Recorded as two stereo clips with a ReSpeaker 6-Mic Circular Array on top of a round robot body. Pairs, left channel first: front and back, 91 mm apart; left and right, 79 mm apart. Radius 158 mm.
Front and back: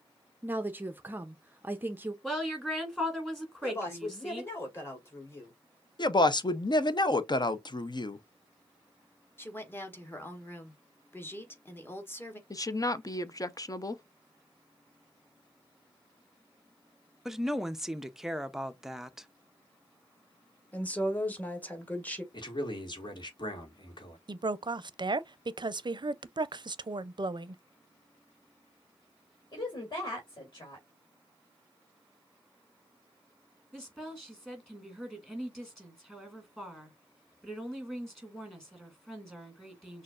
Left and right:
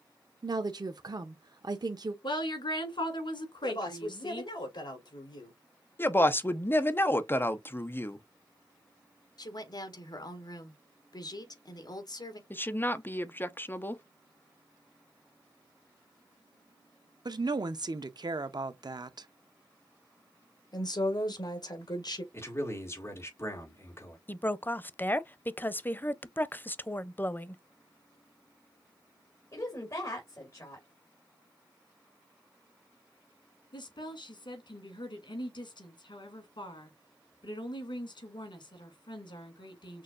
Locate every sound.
0.4 s a woman speaking: 115° right, 0.7 m
2.2 s a woman speaking: 85° left, 2.5 m
3.6 s a woman speaking: 65° left, 3.5 m
6.0 s a woman speaking: 30° left, 0.8 m
9.4 s a woman speaking: 65° left, 1.5 m
12.5 s a woman speaking: 35° left, 0.8 m
17.2 s a woman speaking: 95° right, 0.7 m
20.7 s a woman speaking: 70° left, 1.7 m
22.3 s a man speaking: 35° left, 1.9 m
24.3 s a woman speaking: 155° left, 0.6 m
29.5 s a woman speaking: 45° left, 2.5 m
33.7 s a woman speaking: 85° left, 2.5 m